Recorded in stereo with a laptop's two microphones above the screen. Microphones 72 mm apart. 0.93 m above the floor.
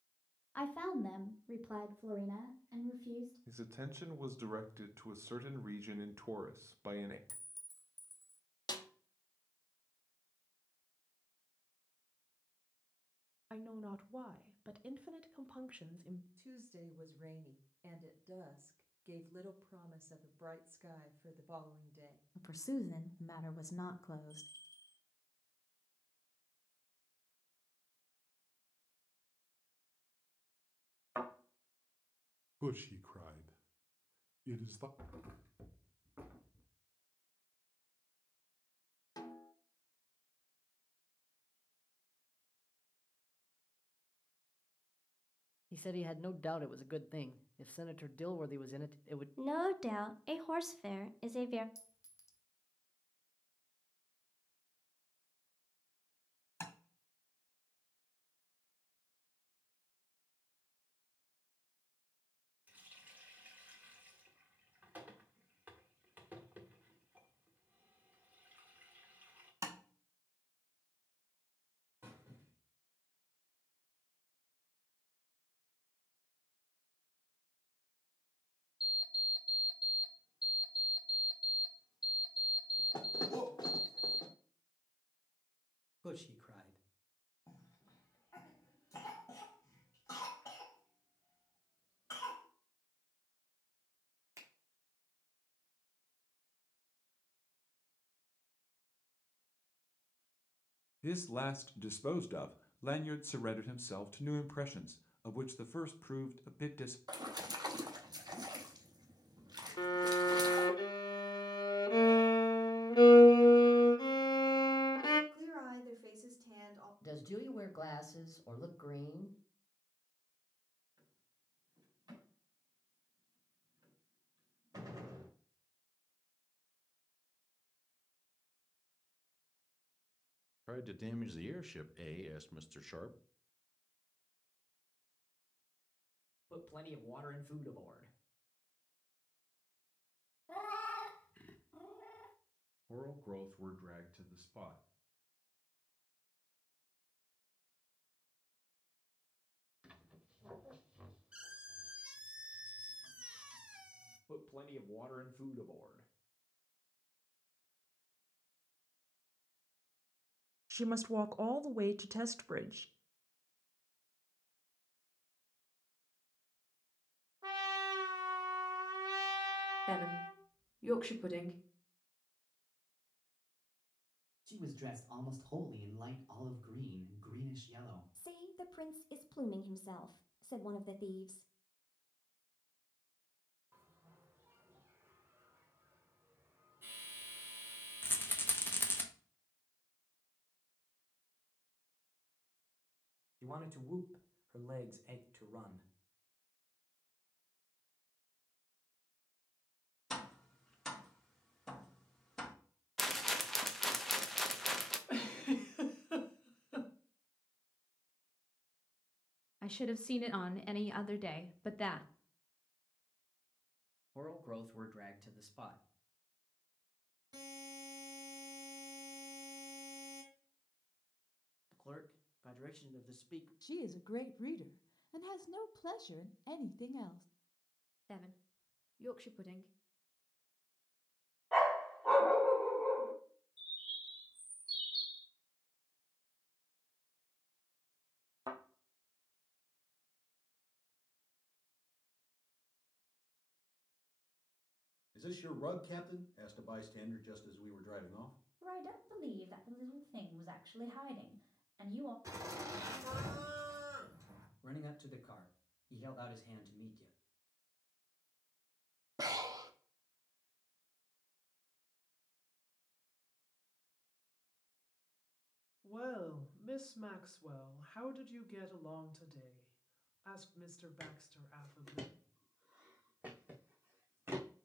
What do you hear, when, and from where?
0.6 s a woman speaking: 25° left (ahead or behind), 1.4 m; by 3.4 s 65° right (ahead or behind), 1.8 m
3.5 s a man speaking: 40° right (ahead or behind), 0.7 m
7.3 s a clink: centre (ahead or behind), 0.5 m
8.7 s a snare drum: 85° left, 1.0 m
13.5 s a woman speaking: 15° right (ahead or behind), 0.7 m
16.4 s a woman speaking: 35° right (ahead or behind), 1.0 m
22.4 s a woman speaking: 45° left (ahead or behind), 0.6 m
24.3 s a bell: 75° right (ahead or behind), 1.6 m
31.1 s a thud: 35° right (ahead or behind), 1.8 m
32.6 s a man speaking: 30° right (ahead or behind), 0.7 m
35.0 s a thud: 30° right (ahead or behind), 1.2 m
39.2 s a snare drum: 65° left (ahead or behind), 1.2 m
45.7 s a man speaking: 20° left (ahead or behind), 0.5 m
49.4 s a woman speaking: 5° right (ahead or behind), 0.5 m
51.8 s a clink: 50° left (ahead or behind), 1.2 m
56.6 s tapping: 35° left (ahead or behind), 1.6 m
62.7 s a running tap: 20° right (ahead or behind), 1.9 m
69.6 s tapping: 45° right (ahead or behind), 0.8 m
72.0 s a squeak: 40° right (ahead or behind), 1.7 m
78.8 s an alarm clock: 75° left (ahead or behind), 1.1 m
83.3 s a shout: 55° right (ahead or behind), 2 m
86.0 s a man speaking: 5° right (ahead or behind), 0.9 m
87.5 s a cough: 40° left (ahead or behind), 1.0 m
94.4 s a finger snap: 45° right (ahead or behind), 1.7 m
101.0 s a man speaking: 30° left (ahead or behind), 0.6 m
107.1 s a splash: 70° right (ahead or behind), 0.8 m
109.8 s a violin: 70° left (ahead or behind), 0.6 m
115.3 s a woman speaking: 65° right (ahead or behind), 2.5 m
117.0 s a woman speaking: 50° left (ahead or behind), 1.4 m
121.0 s a drawer: 85° right, 3 m
124.7 s a gunshot: 55° right (ahead or behind), 1.9 m
130.7 s a man speaking: 5° right (ahead or behind), 0.7 m
136.5 s a man speaking: 25° left (ahead or behind), 1.5 m
140.5 s a cat meowing: 25° left (ahead or behind), 0.9 m
142.9 s a man speaking: 20° right (ahead or behind), 0.8 m
149.8 s a squeak: 15° right (ahead or behind), 0.7 m
154.3 s a man speaking: 20° left (ahead or behind), 0.6 m
160.7 s a woman speaking: 40° right (ahead or behind), 0.5 m
167.4 s a trumpet: 85° right, 1.8 m
169.9 s a woman speaking: 10° left (ahead or behind), 1.9 m
174.5 s a man speaking: 80° right, 2.5 m
178.2 s a woman speaking: 75° left (ahead or behind), 0.8 m
183.7 s a bell: 35° right (ahead or behind), 1.0 m
188.0 s a rattle: 25° left (ahead or behind), 1.1 m
193.4 s a man speaking: 30° right (ahead or behind), 1.6 m
200.1 s tapping: 10° left (ahead or behind), 1.9 m
203.0 s a rattle: centre (ahead or behind), 0.6 m
205.1 s a giggle: 20° left (ahead or behind), 1.5 m
209.6 s a woman speaking: 15° left (ahead or behind), 1.0 m
214.2 s a man speaking: 5° right (ahead or behind), 1.1 m
217.3 s a buzzer: 65° right (ahead or behind), 3 m
221.7 s a man speaking: 5° left (ahead or behind), 0.8 m
223.6 s a woman speaking: 65° left (ahead or behind), 0.5 m
228.1 s a woman speaking: 5° left (ahead or behind), 0.7 m
231.5 s a dog barking: 5° left (ahead or behind), 2 m
233.6 s a bird: 5° left (ahead or behind), 2 m
238.5 s a thud: 55° right (ahead or behind), 1.6 m
245.2 s a man speaking: 75° left (ahead or behind), 1.3 m
248.6 s a woman speaking: 70° right (ahead or behind), 2.5 m
252.2 s laughter: 50° right (ahead or behind), 2.5 m
254.6 s a man speaking: 75° left (ahead or behind), 1.3 m
259.2 s breathing: 60° right (ahead or behind), 0.7 m
265.8 s a woman speaking: 10° left (ahead or behind), 1.6 m
271.0 s footsteps: 10° left (ahead or behind), 2.5 m; by 274.6 s 35° right (ahead or behind), 2 m